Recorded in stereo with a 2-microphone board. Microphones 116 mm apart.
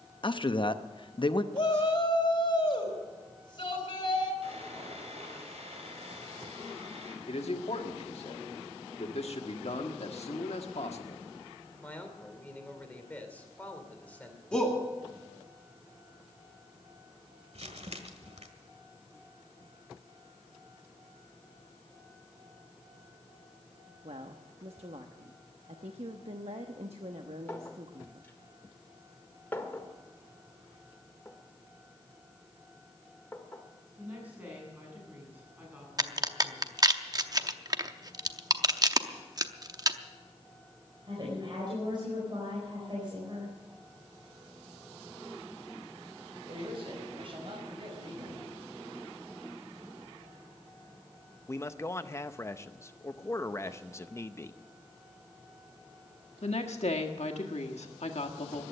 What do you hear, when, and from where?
0.2 s a man speaking: 45° left (ahead or behind), 0.7 m
1.5 s a shout: 45° left (ahead or behind), 4 m
4.4 s sawing: 70° right (ahead or behind), 5.5 m
7.3 s a man speaking: 65° left (ahead or behind), 1.5 m
11.8 s a man speaking: 15° left (ahead or behind), 2.5 m
14.5 s a shout: 5° left (ahead or behind), 2 m
17.5 s crumpling: 65° right (ahead or behind), 1.5 m
24.0 s a woman speaking: 65° right (ahead or behind), 0.9 m
27.5 s a clink: 15° left (ahead or behind), 1.4 m
34.0 s a woman speaking: 15° right (ahead or behind), 7 m
36.0 s a crack: 35° right (ahead or behind), 0.7 m
41.1 s a woman speaking: 40° right (ahead or behind), 4.5 m
46.5 s a man speaking: 50° right (ahead or behind), 5 m
51.5 s a man speaking: 25° left (ahead or behind), 0.6 m
56.4 s a woman speaking: 70° left (ahead or behind), 1.7 m